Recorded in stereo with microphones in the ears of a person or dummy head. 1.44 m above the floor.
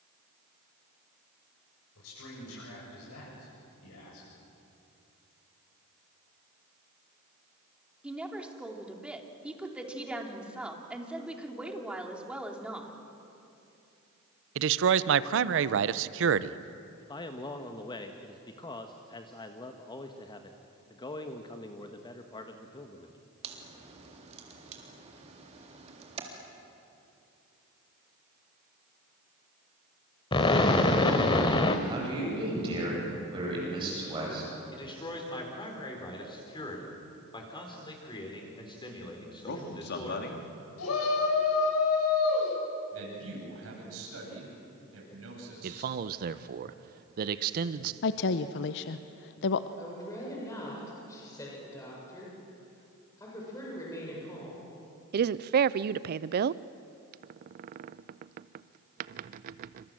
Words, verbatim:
What strange craft is that? He asked. He never scolded a bit. He put the tea down himself and said we could wait a while as well as not. It destroys my primary right of security. If I am long on the way, it is because, as I love always to have it, the going and coming were the better part of the pilgrimage. How do you mean, dear? We're in Missus West. It destroys my primary right of security by constantly creating and stimulating social disloyalty. Somebody? Then you haven't studied It hypnosis. follows, therefore, that extended s- I tell you, Felicia, there will. I would rather not, said the doctor. I prefer to remain at home. It isn't fair for you to pay the bill.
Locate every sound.
1.9 s a man speaking: 85° left, 8.5 m
8.0 s a woman speaking: 10° right (ahead or behind), 3 m
14.6 s a man speaking: 75° right (ahead or behind), 0.9 m
17.0 s a man speaking: 25° left (ahead or behind), 1.4 m
23.4 s a crack: 35° right (ahead or behind), 4 m
30.3 s an explosion: 25° left (ahead or behind), 1.6 m
31.9 s a man speaking: 30° right (ahead or behind), 9.5 m
34.7 s a man speaking: 25° left (ahead or behind), 4.5 m
39.5 s a man speaking: 55° left (ahead or behind), 3 m
40.8 s a shout: 85° left, 8.5 m
42.9 s a man speaking: 85° right, 8 m
45.6 s a man speaking: 55° right (ahead or behind), 0.8 m
48.0 s a woman speaking: 65° left (ahead or behind), 0.9 m
49.8 s a woman speaking: 15° left (ahead or behind), 7 m
55.1 s a woman speaking: 55° right (ahead or behind), 0.5 m
57.1 s a squeak: 50° right (ahead or behind), 0.6 m